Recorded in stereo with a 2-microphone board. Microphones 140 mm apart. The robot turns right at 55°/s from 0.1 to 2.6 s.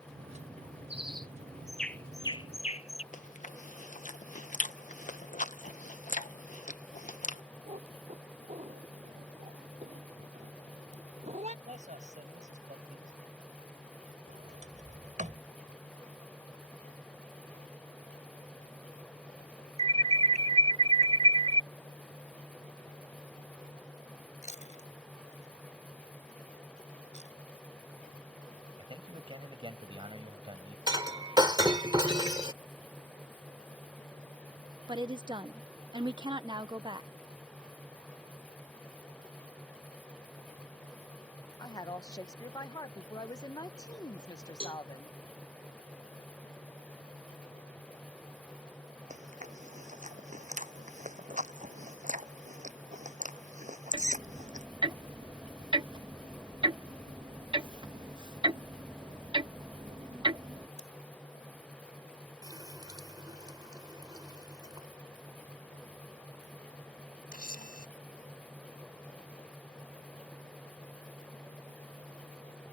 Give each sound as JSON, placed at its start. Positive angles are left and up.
{"t": 0.9, "sound": "a bird", "azimuth_deg": -45}
{"t": 3.1, "sound": "chewing", "side_deg": 60}
{"t": 7.7, "sound": "a cat meowing", "side_deg": -50}
{"t": 11.7, "sound": "a man speaking", "side_deg": -60}
{"t": 14.3, "sound": "a sliding door", "side_deg": -60}
{"t": 19.8, "sound": "an alarm", "side_deg": -45}
{"t": 24.4, "sound": "chewing", "side_deg": 55}
{"t": 28.8, "sound": "a man speaking", "side_deg": -35}
{"t": 30.9, "sound": "breaking glass", "side_deg": -30}
{"t": 34.9, "sound": "a woman speaking", "side_deg": -30}
{"t": 41.6, "sound": "a woman speaking", "side_deg": 25}
{"t": 44.6, "sound": "a cowbell", "side_deg": -40}
{"t": 49.1, "sound": "chewing", "side_deg": -60}
{"t": 53.9, "sound": "ticking", "side_deg": -35}
{"t": 60.8, "sound": "scissors", "side_deg": 45}
{"t": 62.4, "sound": "a running tap", "side_deg": -30}
{"t": 67.3, "sound": "a camera shutter", "side_deg": 80}